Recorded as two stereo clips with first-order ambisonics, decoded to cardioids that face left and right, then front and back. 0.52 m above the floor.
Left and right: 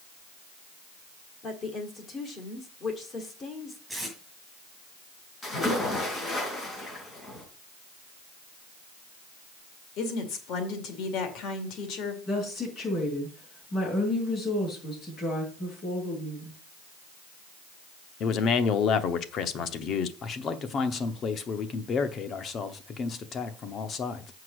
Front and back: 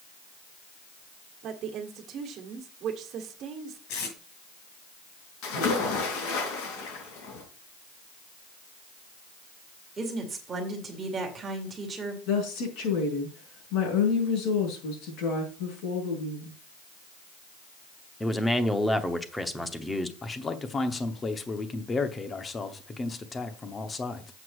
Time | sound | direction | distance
1.4 | a woman speaking | 150° left | 1.6 m
3.9 | tape being pulled | 5° right | 5 m
5.4 | a splash | 15° left | 4 m
10.0 | a woman speaking | 115° left | 2 m
12.3 | a woman speaking | 25° left | 5.5 m
18.2 | a man speaking | 80° left | 0.8 m
20.2 | a man speaking | 60° left | 0.8 m